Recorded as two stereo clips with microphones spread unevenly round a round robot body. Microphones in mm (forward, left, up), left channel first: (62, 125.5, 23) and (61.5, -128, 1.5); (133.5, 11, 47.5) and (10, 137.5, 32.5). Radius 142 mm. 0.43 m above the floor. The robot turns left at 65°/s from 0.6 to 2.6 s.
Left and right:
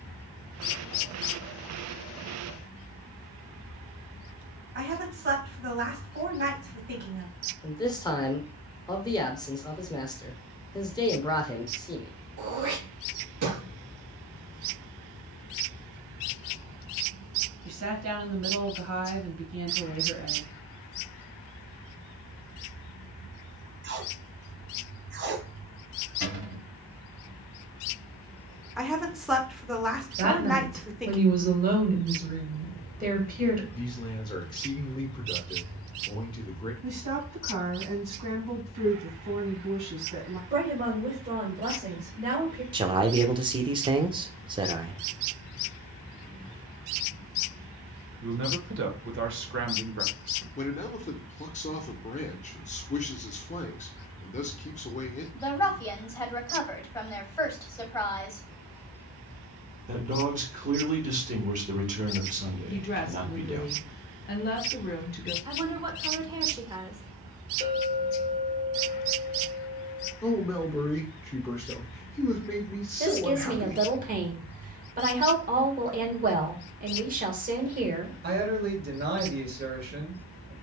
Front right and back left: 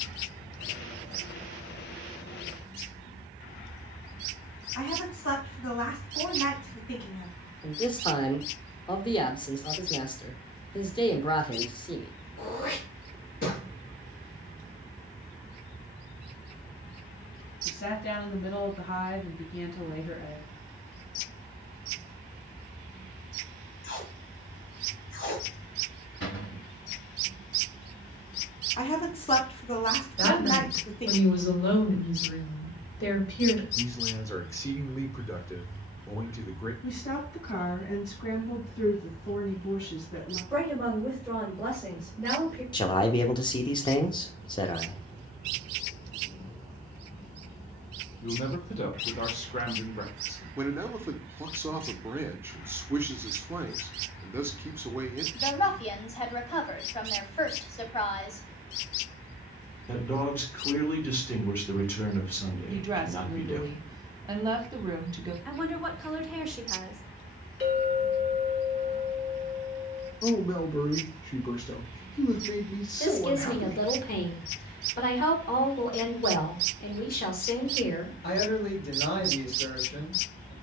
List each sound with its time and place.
4.8 s a woman speaking: 55° right, 3 m
7.6 s a man speaking: 15° left, 1.0 m
12.4 s throat clearing: 95° right, 2.5 m
17.6 s a woman speaking: 80° right, 2 m
23.8 s tape being pulled: 40° right, 0.9 m
26.2 s a cupboard door: 95° right, 3.5 m
28.8 s a woman speaking: 10° right, 1.2 m
30.2 s a woman speaking: 40° right, 2 m
33.7 s a man speaking: 25° left, 1.2 m
36.8 s a woman speaking: 105° right, 2.5 m
40.5 s a woman speaking: 135° right, 1.8 m
42.7 s a man speaking: 75° right, 0.7 m
48.2 s a man speaking: 95° right, 1.3 m
50.6 s a man speaking: 95° left, 0.8 m
55.3 s a woman speaking: 10° left, 1.9 m
59.9 s a man speaking: 125° right, 1.5 m
62.7 s a woman speaking: 100° left, 1.3 m
65.5 s a woman speaking: 145° right, 0.8 m
67.6 s a clink: 65° right, 3.5 m
70.2 s a man speaking: 10° left, 1.1 m
73.0 s a woman speaking: 50° right, 1.7 m
78.2 s a man speaking: 55° right, 2 m